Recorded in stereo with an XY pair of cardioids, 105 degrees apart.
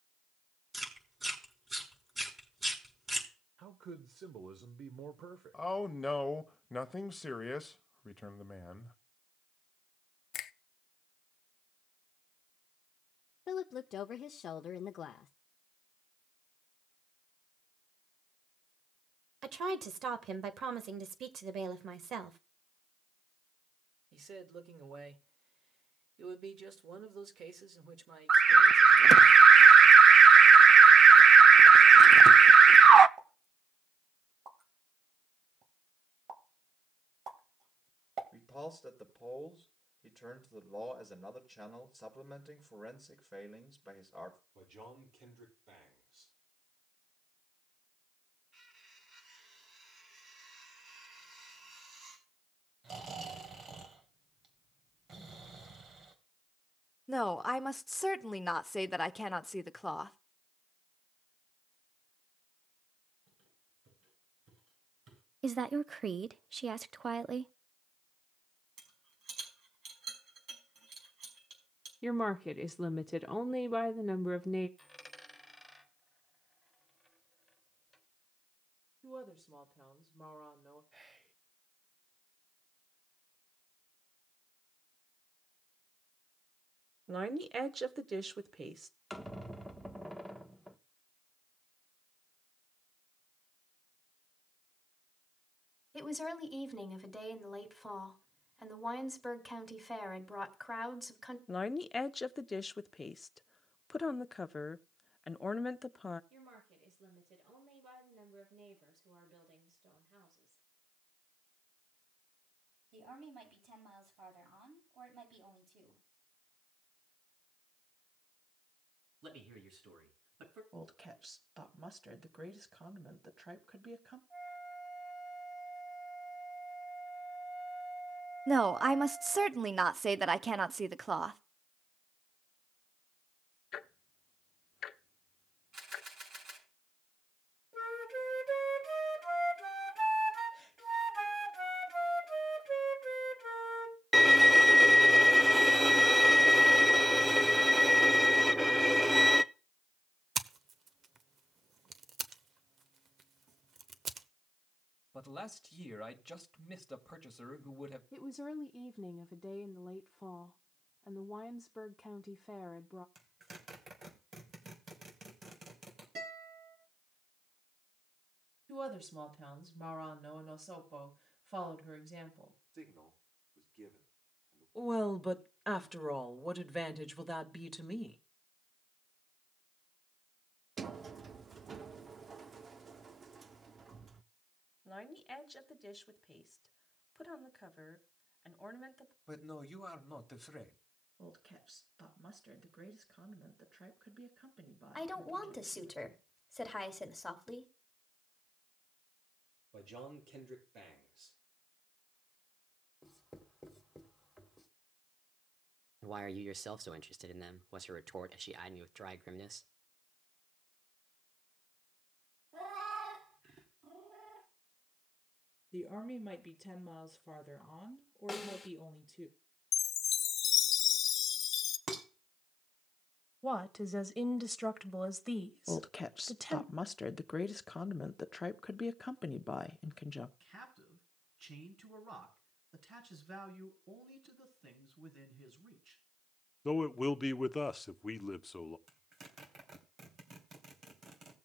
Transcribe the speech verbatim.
How could symbolism be more perfect? Oh, no, nothing serious, returned the man. Philip looked over his shoulder in the glass. I tried to stop him by promising to speak to the bailiff myself. He said, looking away, it would be just one of those cases in which my experiences... Repulsed at the polls, he turned to the law as another channel supplementing forensic failings by his art. By John Kendrick Bangs. No, I must certainly not say that I cannot see the cloth. Is that your creed? She asked quietly. Your market is limited only by the number of natives. Two other small towns, Marano. Line the edge of the dish with paste. It was early evening of a day in the late fall, and the Winesburg County Fair had brought crowds of country. Line the edge of the dish with paste, put on the cover, and ornament the pot. Your market is limited only by the number of neighbors who are building stone houses. The army might be ten miles farther on, or it might be only two. Let me hear your story. But for Old Ketch thought mustard the greatest condiment that tripe could be accompanied. No, I must certainly not say that I cannot see the cloth. But last year I just missed a purchaser who would have... It was early evening of a day in the late fall, and the Winesburg County Fair had brought... Two other small towns, Marano and Osopo, followed her example. Signal was given. And... Well, but after all, what advantage will that be to me? Line the edge of the dish with paste, put on the cover, and ornament the... But no, you are not afraid. Old Ketch thought mustard the greatest condiment that tripe could be accompanied by... I don't want a suitor, said Hyacinth softly. By John Kendrick Bangs. Why are you yourself so interested in them? Was her retort as she eyed me with dry grimness. The army might be ten miles farther on, or it might be only two. What is as indestructible as these? Old Ketch thought mustard the greatest condiment that tripe could be accompanied by in conjunction. Captive, chained to a rock, attaches value only to the things within his reach. So it will be with us if we live so long.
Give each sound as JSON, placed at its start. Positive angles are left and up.
{"t": 0.7, "sound": "chewing", "azimuth_deg": -20, "distance_m": 5.0}
{"t": 3.6, "sound": "a man speaking", "azimuth_deg": -65, "distance_m": 1.1}
{"t": 5.5, "sound": "a man speaking", "azimuth_deg": 15, "distance_m": 1.0}
{"t": 10.3, "sound": "a finger snap", "azimuth_deg": 65, "distance_m": 0.6}
{"t": 13.5, "sound": "a woman speaking", "azimuth_deg": 55, "distance_m": 0.6}
{"t": 19.4, "sound": "a woman speaking", "azimuth_deg": -65, "distance_m": 1.5}
{"t": 24.1, "sound": "a man speaking", "azimuth_deg": -60, "distance_m": 1.9}
{"t": 28.3, "sound": "an alarm", "azimuth_deg": -50, "distance_m": 0.6}
{"t": 33.2, "sound": "a pop", "azimuth_deg": -60, "distance_m": 1.9}
{"t": 38.3, "sound": "a man speaking", "azimuth_deg": -15, "distance_m": 5.5}
{"t": 44.5, "sound": "a man speaking", "azimuth_deg": -70, "distance_m": 9.5}
{"t": 48.5, "sound": "cutlery clinking", "azimuth_deg": -50, "distance_m": 6.0}
{"t": 52.8, "sound": "snoring", "azimuth_deg": -50, "distance_m": 3.0}
{"t": 57.1, "sound": "a woman speaking", "azimuth_deg": 10, "distance_m": 0.8}
{"t": 63.3, "sound": "a squeak", "azimuth_deg": -70, "distance_m": 9.5}
{"t": 65.4, "sound": "a woman speaking", "azimuth_deg": -40, "distance_m": 0.6}
{"t": 68.8, "sound": "a rattle", "azimuth_deg": -60, "distance_m": 5.0}
{"t": 72.0, "sound": "a woman speaking", "azimuth_deg": 5, "distance_m": 0.6}
{"t": 74.8, "sound": "a dropped coin", "azimuth_deg": -5, "distance_m": 4.0}
{"t": 79.0, "sound": "a woman speaking", "azimuth_deg": -20, "distance_m": 2.5}
{"t": 80.9, "sound": "whispering", "azimuth_deg": -25, "distance_m": 0.9}
{"t": 87.1, "sound": "a woman speaking", "azimuth_deg": -35, "distance_m": 1.2}
{"t": 89.1, "sound": "a squeak", "azimuth_deg": -10, "distance_m": 1.2}
{"t": 95.9, "sound": "a woman speaking", "azimuth_deg": 0, "distance_m": 2.5}
{"t": 101.5, "sound": "a woman speaking", "azimuth_deg": 25, "distance_m": 0.7}
{"t": 106.3, "sound": "a woman speaking", "azimuth_deg": -65, "distance_m": 7.5}
{"t": 112.9, "sound": "a woman speaking", "azimuth_deg": -70, "distance_m": 10.0}
{"t": 119.2, "sound": "a man speaking", "azimuth_deg": -70, "distance_m": 7.0}
{"t": 120.7, "sound": "a woman speaking", "azimuth_deg": -35, "distance_m": 2.5}
{"t": 124.3, "sound": "a flute", "azimuth_deg": -25, "distance_m": 4.0}
{"t": 128.5, "sound": "a woman speaking", "azimuth_deg": -30, "distance_m": 0.6}
{"t": 133.7, "sound": "ticking", "azimuth_deg": 60, "distance_m": 0.8}
{"t": 135.7, "sound": "a camera shutter", "azimuth_deg": -55, "distance_m": 6.0}
{"t": 137.7, "sound": "a flute", "azimuth_deg": -30, "distance_m": 3.0}
{"t": 144.1, "sound": "a violin", "azimuth_deg": -5, "distance_m": 0.5}
{"t": 150.3, "sound": "scissors", "azimuth_deg": -50, "distance_m": 0.8}
{"t": 155.1, "sound": "a man speaking", "azimuth_deg": -5, "distance_m": 1.8}
{"t": 158.1, "sound": "a woman speaking", "azimuth_deg": 10, "distance_m": 0.7}
{"t": 163.2, "sound": "a zipper", "azimuth_deg": -45, "distance_m": 4.0}
{"t": 166.2, "sound": "a guitar", "azimuth_deg": -65, "distance_m": 7.5}
{"t": 168.7, "sound": "a woman speaking", "azimuth_deg": -45, "distance_m": 7.0}
{"t": 172.7, "sound": "a man speaking", "azimuth_deg": -55, "distance_m": 7.0}
{"t": 174.8, "sound": "a woman speaking", "azimuth_deg": -10, "distance_m": 1.8}
{"t": 180.8, "sound": "a sliding door", "azimuth_deg": -40, "distance_m": 0.6}
{"t": 184.8, "sound": "a woman speaking", "azimuth_deg": 5, "distance_m": 2.0}
{"t": 189.3, "sound": "a man speaking", "azimuth_deg": 0, "distance_m": 2.0}
{"t": 191.2, "sound": "a woman speaking", "azimuth_deg": -45, "distance_m": 6.0}
{"t": 194.9, "sound": "a woman speaking", "azimuth_deg": 10, "distance_m": 2.5}
{"t": 199.7, "sound": "a man speaking", "azimuth_deg": -70, "distance_m": 7.5}
{"t": 203.0, "sound": "writing", "azimuth_deg": -5, "distance_m": 3.0}
{"t": 206.0, "sound": "a man speaking", "azimuth_deg": -45, "distance_m": 0.9}
{"t": 212.5, "sound": "a cat meowing", "azimuth_deg": -60, "distance_m": 2.0}
{"t": 215.7, "sound": "a woman speaking", "azimuth_deg": 0, "distance_m": 5.0}
{"t": 218.3, "sound": "a snare drum", "azimuth_deg": 25, "distance_m": 1.1}
{"t": 219.7, "sound": "a chime", "azimuth_deg": 65, "distance_m": 0.8}
{"t": 221.9, "sound": "dishes clattering", "azimuth_deg": -55, "distance_m": 2.5}
{"t": 223.4, "sound": "a woman speaking", "azimuth_deg": -10, "distance_m": 1.4}
{"t": 225.7, "sound": "a woman speaking", "azimuth_deg": 25, "distance_m": 0.7}
{"t": 230.4, "sound": "a man speaking", "azimuth_deg": -55, "distance_m": 6.5}
{"t": 236.7, "sound": "a man speaking", "azimuth_deg": 20, "distance_m": 0.7}
{"t": 238.9, "sound": "a zipper", "azimuth_deg": -50, "distance_m": 3.0}